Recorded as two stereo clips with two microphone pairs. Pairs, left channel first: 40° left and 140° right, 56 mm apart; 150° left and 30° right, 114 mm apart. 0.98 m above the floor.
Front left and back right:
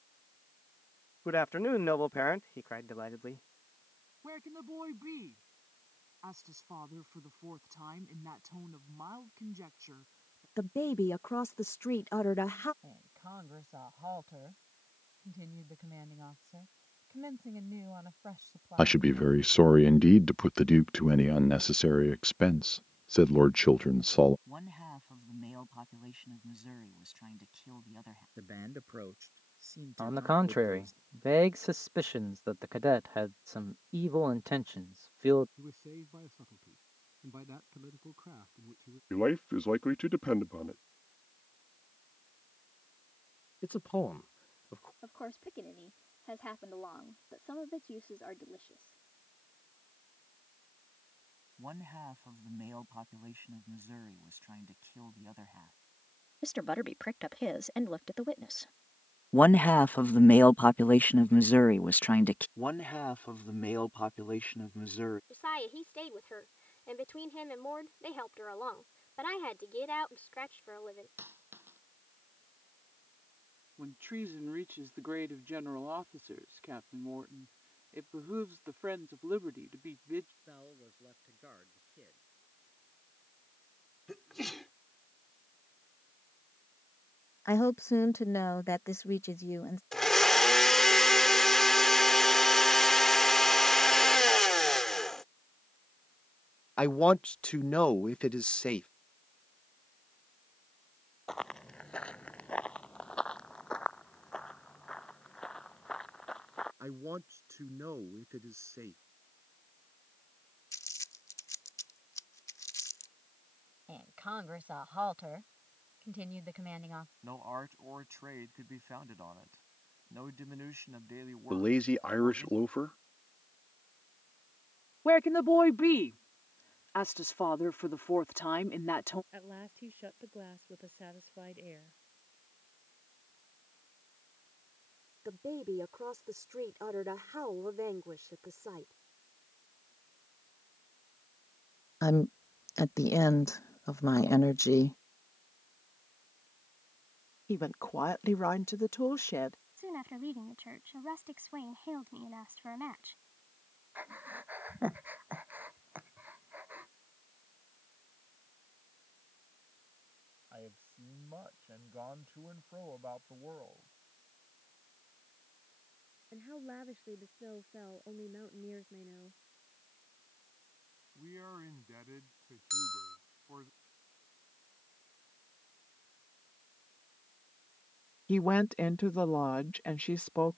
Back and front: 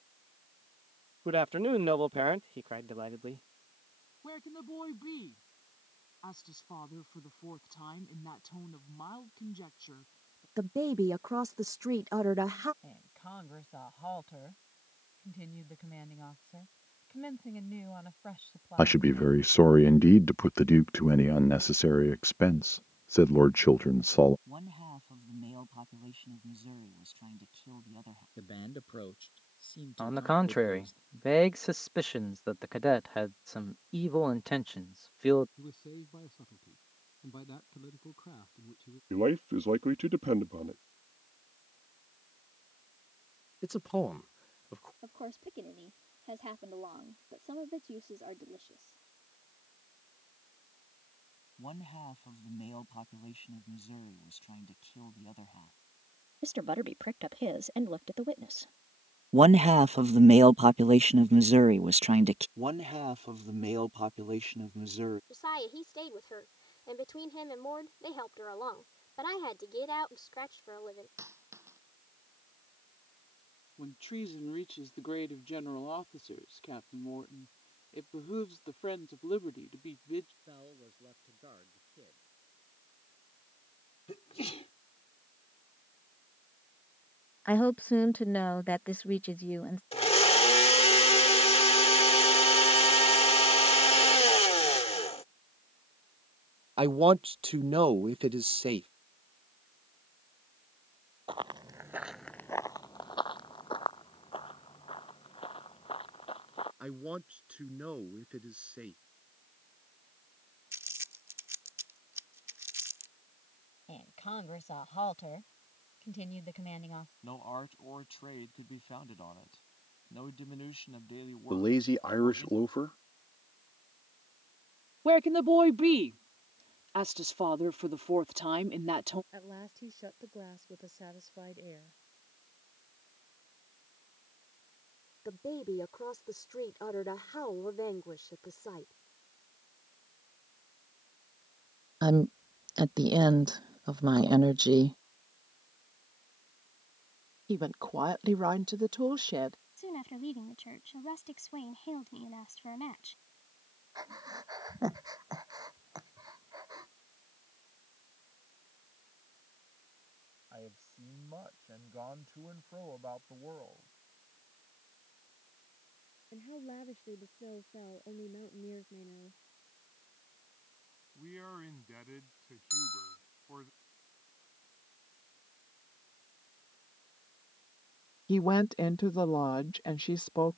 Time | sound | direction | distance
1.2 | a man speaking | straight ahead | ?
4.2 | a woman speaking | 155° right | ?
10.6 | a woman speaking | 25° left | ?
12.8 | a woman speaking | 130° right | ?
18.8 | a man speaking | 105° left | ?
24.5 | a man speaking | 60° right | ?
28.4 | a man speaking | 165° right | ?
30.0 | a man speaking | 120° right | ?
35.6 | a man speaking | 160° right | ?
39.1 | a man speaking | 30° right | ?
43.6 | a man speaking | 60° left | ?
45.0 | a woman speaking | 20° right | ?
51.6 | a man speaking | 175° left | ?
56.4 | a woman speaking | 45° right | ?
59.3 | a man speaking | 20° right | ?
62.6 | a man speaking | 20° right | ?
65.3 | a woman speaking | 100° left | ?
71.2 | a dropped coin | 95° right | ?
73.8 | a woman speaking | 175° left | ?
80.5 | a man speaking | 70° right | ?
84.1 | a sneeze | 130° left | ?
87.5 | a woman speaking | 75° left | ?
89.9 | a blender | 125° left | ?
96.8 | a man speaking | 30° right | ?
101.3 | running footsteps | 45° right | ?
106.8 | a man speaking | 110° right | ?
110.7 | crumpling | 40° left | ?
113.9 | a woman speaking | 160° left | ?
117.2 | a man speaking | 175° right | ?
121.5 | a man speaking | 105° left | ?
125.0 | a woman speaking | 5° right | ?
129.3 | a woman speaking | 85° right | ?
135.2 | a woman speaking | 155° right | ?
142.0 | a woman speaking | 20° left | ?
147.5 | a woman speaking | 15° left | ?
149.8 | a woman speaking | 170° left | ?
153.9 | breathing | 85° right | ?
160.5 | a man speaking | 90° right | ?
166.3 | a woman speaking | 150° left | ?
171.2 | a man speaking | 110° right | ?
172.7 | a bell | 125° left | ?
178.3 | a woman speaking | 105° left | ?